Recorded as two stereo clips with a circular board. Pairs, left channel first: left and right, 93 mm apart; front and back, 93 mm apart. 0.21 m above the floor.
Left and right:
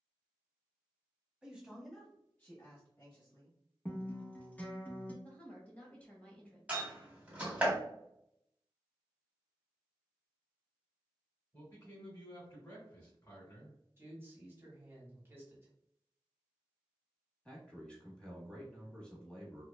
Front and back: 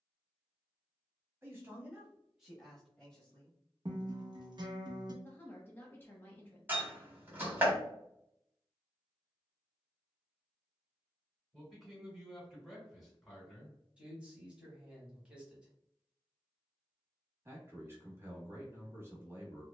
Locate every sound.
1.4 s a man speaking: 155° right, 1.1 m; by 3.6 s 70° left, 1.3 m
3.9 s a guitar: 160° left, 0.7 m
5.2 s a woman speaking: 30° left, 1.0 m
6.7 s a door slam: 145° right, 1.2 m
11.5 s a man speaking: 95° left, 1.7 m
14.0 s a man speaking: 115° right, 1.1 m
17.4 s a man speaking: 155° left, 1.1 m